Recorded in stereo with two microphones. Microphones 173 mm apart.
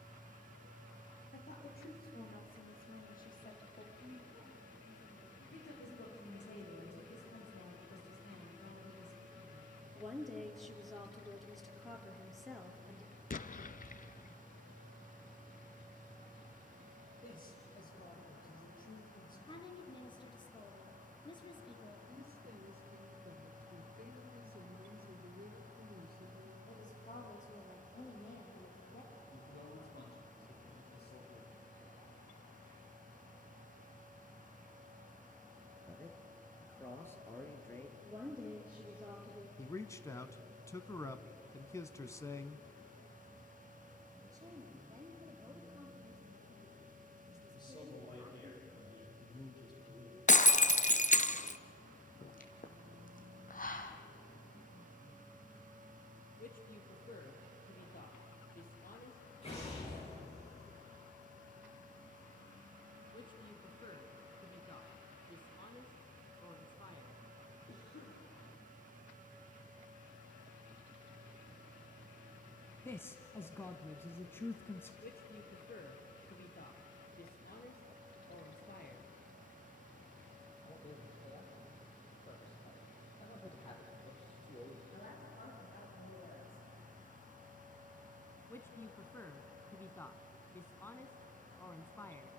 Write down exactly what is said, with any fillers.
I thought the troops were not so much when she said to hold me. He took his book from the table and took his pencil out of Krista's hand and wrote over his. One day she resolved to go to Mister Carver himself and This is what I do. My name is Minister to School. Miss Risbygler. These things can go from fatal resemblance in the real pollution. It is folly to let any man who is forgetful. You could almost much Cross already draped. One day she resolved to. He reached out, took her up, and kissed her, saying, Jane, then you could go to conference. He saw the white hair and moved his police. Which do you prefer to be thought? Dishonest? Which do you prefer to be thought? Dishonest or inspired? This, as God lives, is a truth cons- Which do you prefer to be thought? Dishonest or inspired? What will you say that first? I don't think habit looks too old. Which do you prefer to be thought? Dishonest or inspired?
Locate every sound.
1.3 s a woman speaking: 65° left (ahead or behind), 7.5 m; by 3.9 s 45° left (ahead or behind), 6.5 m
4.0 s a woman speaking: centre (ahead or behind), 5.5 m
5.4 s a woman speaking: 75° left (ahead or behind), 9.5 m
9.9 s a woman speaking: centre (ahead or behind), 3.5 m
13.3 s an explosion: 55° left (ahead or behind), 0.6 m
17.2 s a man speaking: 55° left (ahead or behind), 6 m
19.5 s a woman speaking: 25° left (ahead or behind), 3 m
22.1 s a woman speaking: 60° right (ahead or behind), 2.5 m
26.7 s a woman speaking: 45° left (ahead or behind), 7 m
29.3 s a man speaking: 70° left (ahead or behind), 7.5 m
35.9 s a man speaking: 15° left (ahead or behind), 3 m
38.0 s a woman speaking: 10° right (ahead or behind), 2.5 m
39.6 s a man speaking: 15° left (ahead or behind), 1.1 m
44.2 s a woman speaking: 20° right (ahead or behind), 6.5 m
47.5 s a man speaking: 25° left (ahead or behind), 8 m
50.3 s breaking glass: 45° left (ahead or behind), 1.2 m
52.2 s a pop: 50° left (ahead or behind), 1.9 m
56.4 s a man speaking: 55° left (ahead or behind), 3.5 m
59.4 s an explosion: 35° left (ahead or behind), 8 m
63.1 s a man speaking: 30° left (ahead or behind), 2.5 m
67.7 s a cough: 75° left (ahead or behind), 5 m
72.8 s a man speaking: 15° left (ahead or behind), 1.1 m
75.0 s a man speaking: 60° left (ahead or behind), 3 m
80.6 s a man speaking: 35° left (ahead or behind), 5.5 m
84.9 s a woman speaking: 60° left (ahead or behind), 9 m
88.5 s a man speaking: 15° left (ahead or behind), 1.1 m